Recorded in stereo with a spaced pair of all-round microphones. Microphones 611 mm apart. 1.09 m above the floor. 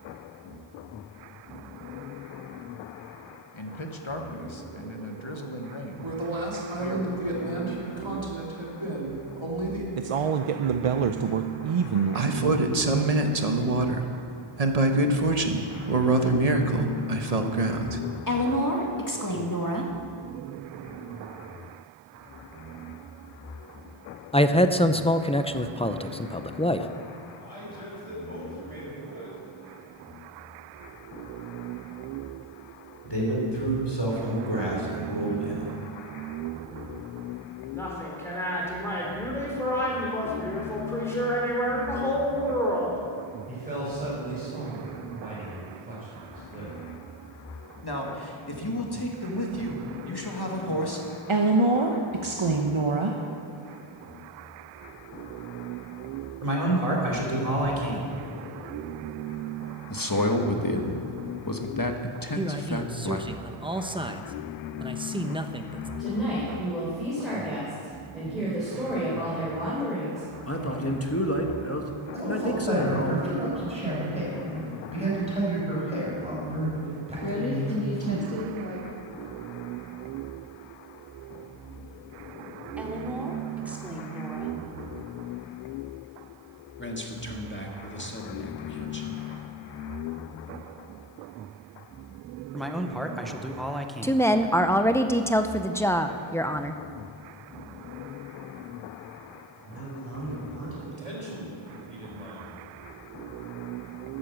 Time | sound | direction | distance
3.5 | a man speaking | 50° left (ahead or behind) | 1.2 m
6.0 | a woman speaking | 50° right (ahead or behind) | 3 m
10.0 | a man speaking | 65° right (ahead or behind) | 0.6 m
12.2 | a man speaking | 80° right | 1.3 m
18.3 | a woman speaking | 30° left (ahead or behind) | 2 m
24.3 | a man speaking | 10° left (ahead or behind) | 0.5 m
27.4 | a man speaking | 65° left (ahead or behind) | 6.5 m
33.0 | a man speaking | 40° left (ahead or behind) | 3.5 m
37.7 | a woman speaking | 5° left (ahead or behind) | 4 m
43.5 | a man speaking | 15° right (ahead or behind) | 5 m
47.8 | a man speaking | 40° left (ahead or behind) | 2 m
51.3 | a woman speaking | 50° right (ahead or behind) | 1.0 m
56.4 | a man speaking | 75° right (ahead or behind) | 3 m
59.9 | a man speaking | 35° left (ahead or behind) | 1.2 m
62.4 | a man speaking | 10° right (ahead or behind) | 0.9 m
66.0 | a woman speaking | centre (ahead or behind) | 4 m
70.5 | a man speaking | 25° left (ahead or behind) | 1.5 m
72.1 | a man speaking | 10° right (ahead or behind) | 6 m
77.2 | a woman speaking | 25° left (ahead or behind) | 1.5 m
82.8 | a woman speaking | centre (ahead or behind) | 2.5 m
86.8 | a man speaking | 20° left (ahead or behind) | 1.8 m
92.5 | a man speaking | centre (ahead or behind) | 0.9 m
94.0 | a woman speaking | 5° left (ahead or behind) | 0.6 m
99.6 | a man speaking | 25° right (ahead or behind) | 5 m
100.9 | a man speaking | 80° right | 3.5 m